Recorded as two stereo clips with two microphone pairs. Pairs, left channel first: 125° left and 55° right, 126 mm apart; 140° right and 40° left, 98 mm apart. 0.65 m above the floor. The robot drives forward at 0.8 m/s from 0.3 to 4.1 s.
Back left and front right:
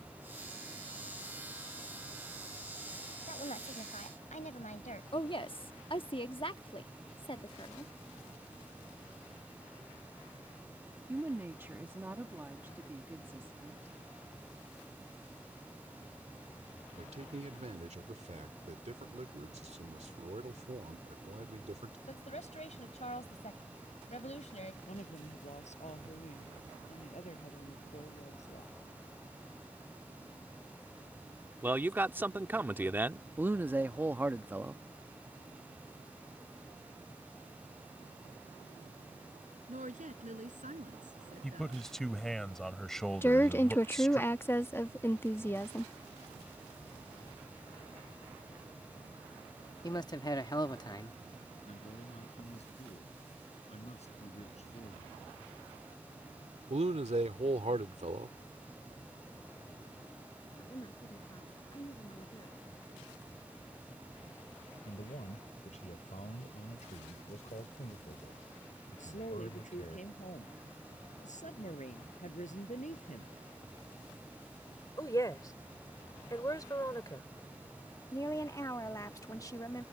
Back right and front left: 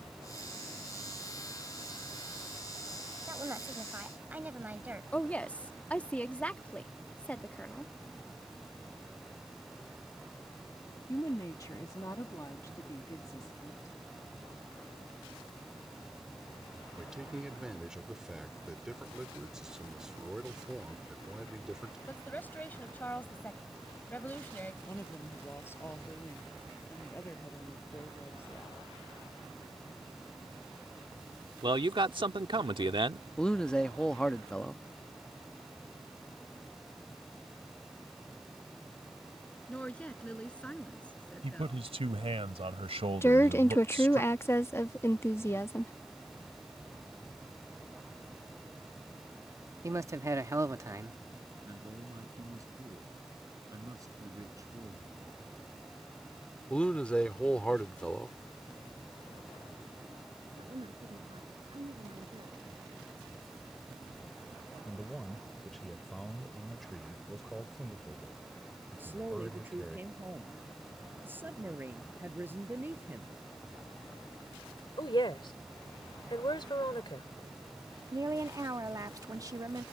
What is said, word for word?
That will not signify. I never mind dirt. Oh yes, I see exactly, said the colonel. Human nature is not obliged to be consistent. By taking advantage of the fact that different liquids in the spheroidal form are widely different. What's the restoration of Charles the Second? Revolutionary. One of them had lost all her leaf, and the other had only four legs left. Well, you've got something coming to you then. Balloon is a wholehearted fellow. Nor yet Lily's silence. He put his two hands on her shoulder. Stirred into a true access of enthusiasm. He must have had a hell of a time. Balloon is a wholehearted fellow. And the one which he had found on a tree was called Fingerfoot. Slowly the truth came home. A submarine had risen beneath him. Oh yes. And where's Veronica? Nearly an hour elapsed when she remembered.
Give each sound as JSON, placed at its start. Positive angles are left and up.
{"t": 3.3, "sound": "a woman speaking", "azimuth_deg": 100}
{"t": 5.1, "sound": "a woman speaking", "azimuth_deg": 145}
{"t": 11.1, "sound": "a woman speaking", "azimuth_deg": -115}
{"t": 17.0, "sound": "a man speaking", "azimuth_deg": -45}
{"t": 22.1, "sound": "a woman speaking", "azimuth_deg": 145}
{"t": 24.9, "sound": "a woman speaking", "azimuth_deg": 150}
{"t": 31.6, "sound": "a man speaking", "azimuth_deg": 15}
{"t": 33.4, "sound": "a man speaking", "azimuth_deg": -75}
{"t": 39.7, "sound": "a woman speaking", "azimuth_deg": -65}
{"t": 41.4, "sound": "a man speaking", "azimuth_deg": 35}
{"t": 43.2, "sound": "a woman speaking", "azimuth_deg": 180}
{"t": 49.8, "sound": "a man speaking", "azimuth_deg": 80}
{"t": 51.6, "sound": "a man speaking", "azimuth_deg": 95}
{"t": 56.7, "sound": "a man speaking", "azimuth_deg": -65}
{"t": 60.6, "sound": "a woman speaking", "azimuth_deg": 70}
{"t": 64.8, "sound": "a man speaking", "azimuth_deg": 130}
{"t": 69.0, "sound": "a woman speaking", "azimuth_deg": 110}
{"t": 75.0, "sound": "a woman speaking", "azimuth_deg": -175}
{"t": 78.1, "sound": "a woman speaking", "azimuth_deg": 75}